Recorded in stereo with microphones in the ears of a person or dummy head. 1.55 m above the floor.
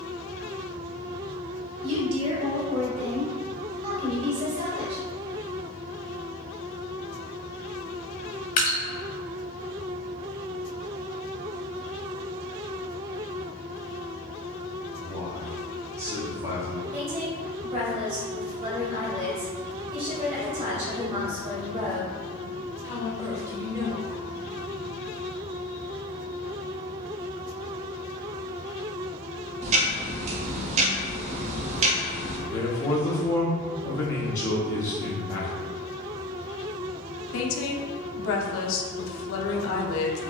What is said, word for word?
You dear old horrid thing. How can you be so selfish? Why? Certified. Fainting, breathless, with fluttering eyelids, he shivered at the touch of the monk's flowing robe. How on earth do you know? Therefore, the form of an angel is in matter. Fainting, breathless, with fluttering eyelids,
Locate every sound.
1.8 s a woman speaking: 35° right (ahead or behind), 1.8 m
8.6 s dripping: 35° left (ahead or behind), 0.7 m
15.0 s a man speaking: 20° right (ahead or behind), 1.6 m
16.9 s a woman speaking: 40° right (ahead or behind), 1.6 m
22.8 s a woman speaking: 15° right (ahead or behind), 1.8 m
29.6 s ticking: 40° right (ahead or behind), 0.6 m
32.5 s a man speaking: 15° left (ahead or behind), 1.1 m
37.3 s a woman speaking: 75° left (ahead or behind), 0.8 m